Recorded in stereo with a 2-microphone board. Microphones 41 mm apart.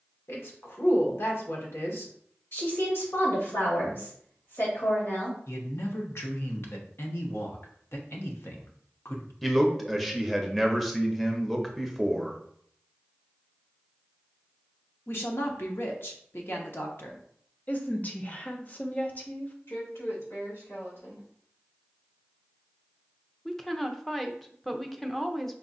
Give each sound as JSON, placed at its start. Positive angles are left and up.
{"t": 0.3, "sound": "a woman speaking", "side_deg": 70, "distance_m": 1.4}
{"t": 2.5, "sound": "a woman speaking", "side_deg": 70, "distance_m": 2.5}
{"t": 5.5, "sound": "a man speaking", "side_deg": 80, "distance_m": 1.0}
{"t": 9.4, "sound": "a man speaking", "side_deg": 5, "distance_m": 0.9}
{"t": 15.1, "sound": "a woman speaking", "side_deg": 65, "distance_m": 1.0}
{"t": 17.7, "sound": "a woman speaking", "side_deg": 40, "distance_m": 0.9}
{"t": 19.7, "sound": "a woman speaking", "side_deg": 75, "distance_m": 2.5}
{"t": 23.4, "sound": "a woman speaking", "side_deg": 5, "distance_m": 0.6}